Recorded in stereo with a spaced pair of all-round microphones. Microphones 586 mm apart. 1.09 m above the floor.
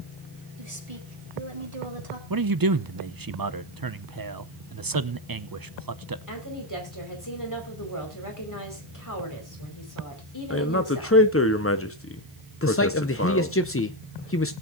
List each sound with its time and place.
0.6 s a woman speaking: 60° right (ahead or behind), 4 m
2.3 s a man speaking: 35° right (ahead or behind), 0.8 m
6.3 s a woman speaking: 30° left (ahead or behind), 5.5 m
10.5 s a man speaking: 25° left (ahead or behind), 1.0 m
12.6 s a man speaking: 25° left (ahead or behind), 0.7 m